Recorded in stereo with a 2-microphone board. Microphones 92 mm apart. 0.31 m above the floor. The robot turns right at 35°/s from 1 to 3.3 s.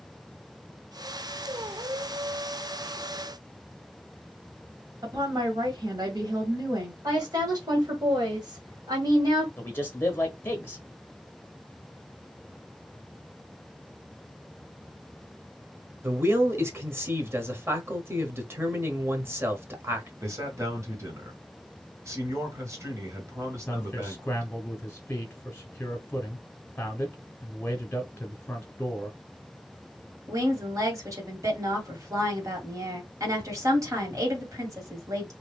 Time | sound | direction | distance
5.0 | a woman speaking | 45° right (ahead or behind) | 1.3 m
7.0 | a woman speaking | 45° right (ahead or behind) | 1.5 m
9.6 | a man speaking | 25° left (ahead or behind) | 1.2 m
16.0 | a man speaking | 25° right (ahead or behind) | 0.9 m
20.2 | a man speaking | 35° right (ahead or behind) | 1.5 m
23.7 | a man speaking | 15° left (ahead or behind) | 1.1 m
30.3 | a woman speaking | 35° right (ahead or behind) | 1.8 m